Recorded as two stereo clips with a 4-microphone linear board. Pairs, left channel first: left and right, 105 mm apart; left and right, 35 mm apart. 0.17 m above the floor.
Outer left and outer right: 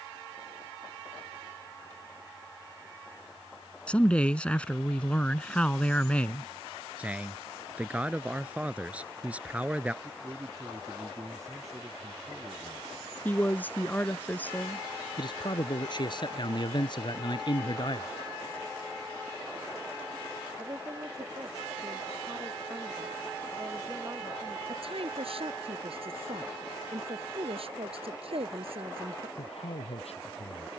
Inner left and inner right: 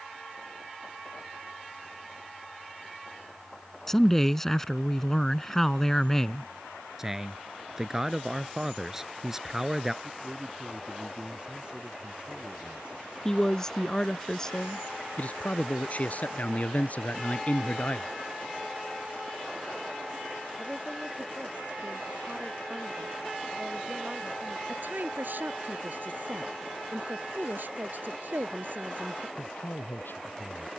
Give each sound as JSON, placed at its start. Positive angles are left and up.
{"t": 3.9, "sound": "a man speaking", "side_deg": 10}
{"t": 7.0, "sound": "a man speaking", "side_deg": -15}
{"t": 10.0, "sound": "a man speaking", "side_deg": -30}
{"t": 13.2, "sound": "a woman speaking", "side_deg": 15}
{"t": 15.2, "sound": "a man speaking", "side_deg": 50}
{"t": 20.6, "sound": "a woman speaking", "side_deg": -35}
{"t": 24.7, "sound": "a woman speaking", "side_deg": -65}
{"t": 29.4, "sound": "a man speaking", "side_deg": 75}